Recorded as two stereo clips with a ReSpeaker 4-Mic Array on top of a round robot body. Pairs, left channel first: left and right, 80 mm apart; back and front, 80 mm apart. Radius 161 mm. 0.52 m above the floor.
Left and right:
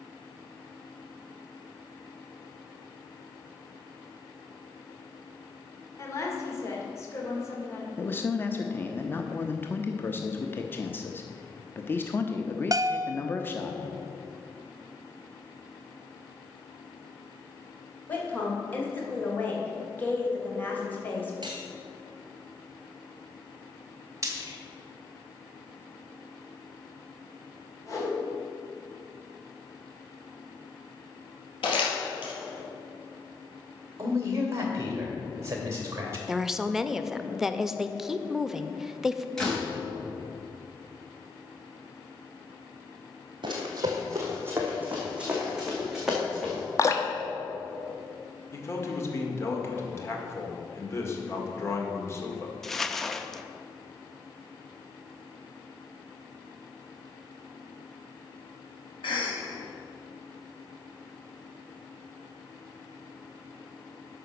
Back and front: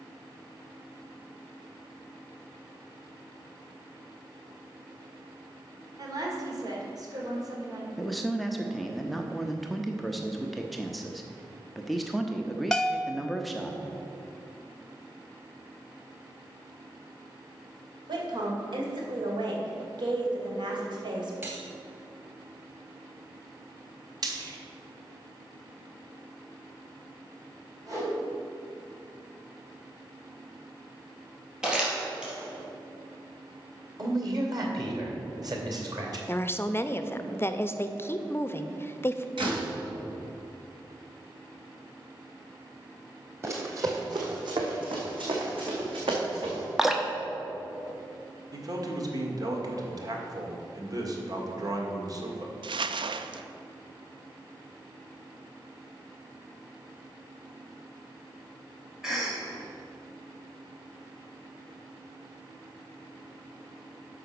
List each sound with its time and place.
6.0 s a woman speaking: 35° left, 2 m
8.0 s a man speaking: 90° left, 1.0 m
12.7 s a bell: 95° right, 0.9 m
18.1 s a woman speaking: 25° left, 2.5 m
21.4 s cutlery clinking: 60° right, 2 m
24.2 s frying: 40° right, 1.4 m
27.9 s a whoosh: 45° left, 4 m
31.6 s crumpling: 80° left, 3 m
34.0 s a man speaking: 35° right, 2.5 m
36.3 s a woman speaking: 170° right, 0.8 m
39.4 s a door slam: 5° left, 3 m
43.4 s running footsteps: 60° right, 1.4 m; by 46.7 s straight ahead, 3.5 m
46.8 s dripping: 85° left, 1.4 m
48.5 s a man speaking: 35° left, 2 m
52.6 s crumpling: 5° left, 0.6 m
59.0 s a cough: 85° left, 3 m